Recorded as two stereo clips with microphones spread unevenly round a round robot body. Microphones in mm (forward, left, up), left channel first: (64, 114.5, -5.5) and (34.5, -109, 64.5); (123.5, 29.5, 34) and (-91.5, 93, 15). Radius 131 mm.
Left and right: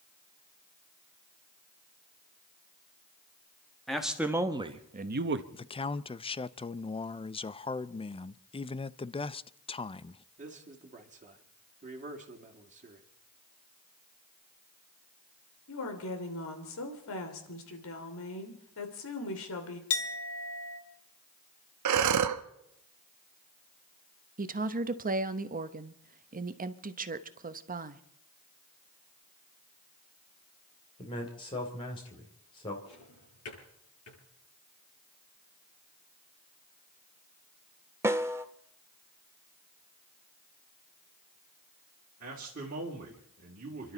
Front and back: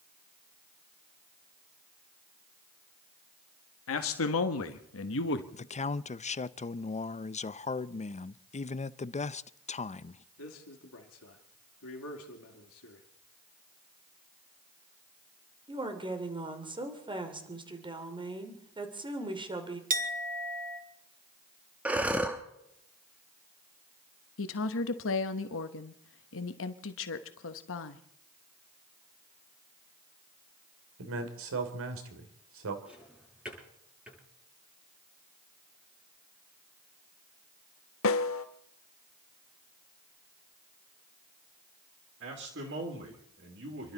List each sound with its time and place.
3.9 s a man speaking: straight ahead, 1.6 m; by 5.4 s 60° right, 1.1 m
5.5 s a man speaking: 40° left, 0.6 m
10.4 s a man speaking: 35° right, 2.5 m
15.7 s a woman speaking: 95° left, 3 m
19.9 s a clink: 110° left, 1.6 m
21.9 s breathing: 110° right, 0.7 m
24.4 s a woman speaking: 40° right, 1.1 m
31.0 s a man speaking: 150° left, 3 m
32.9 s a drawer: 80° left, 9.5 m
38.0 s a snare drum: 30° right, 0.9 m
42.2 s a man speaking: 155° right, 3 m